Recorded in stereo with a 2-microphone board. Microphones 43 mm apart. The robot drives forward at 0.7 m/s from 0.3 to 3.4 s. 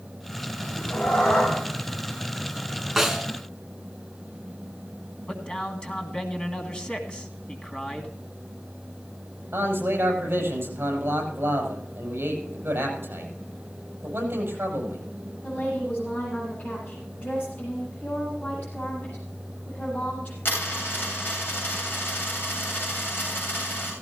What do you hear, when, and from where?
0.6 s a cat meowing: 35° left (ahead or behind), 5 m
3.0 s a snare drum: 5° right (ahead or behind), 1.4 m
5.3 s a man speaking: 25° left (ahead or behind), 1.7 m
9.5 s a man speaking: 55° right (ahead or behind), 6 m
15.4 s a woman speaking: 35° left (ahead or behind), 7 m
20.4 s a dropped coin: 50° left (ahead or behind), 9 m